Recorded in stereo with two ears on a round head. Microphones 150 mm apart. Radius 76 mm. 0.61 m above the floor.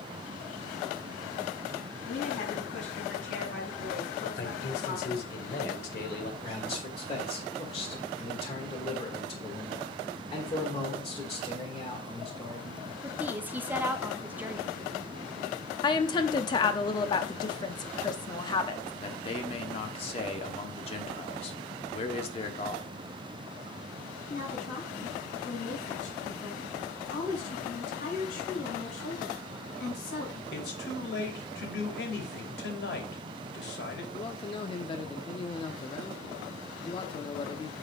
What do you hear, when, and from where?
2.0 s a woman speaking: 45° left (ahead or behind), 6 m
4.4 s a man speaking: 60° left (ahead or behind), 2.5 m
6.4 s a man speaking: 25° left (ahead or behind), 2 m
13.0 s a woman speaking: 10° right (ahead or behind), 1.1 m
15.8 s a woman speaking: 25° left (ahead or behind), 1.0 m
19.0 s a man speaking: 35° left (ahead or behind), 1.6 m
24.3 s a woman speaking: 45° left (ahead or behind), 5.5 m
30.5 s a man speaking: 65° left (ahead or behind), 3.5 m
34.1 s a man speaking: 30° left (ahead or behind), 0.8 m